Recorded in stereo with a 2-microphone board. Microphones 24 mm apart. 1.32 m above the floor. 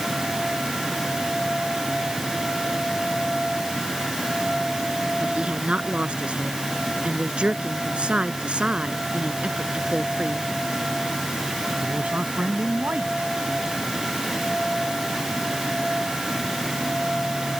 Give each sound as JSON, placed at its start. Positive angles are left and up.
{"t": 5.2, "sound": "a woman speaking", "side_deg": -45}
{"t": 11.8, "sound": "a man speaking", "side_deg": -90}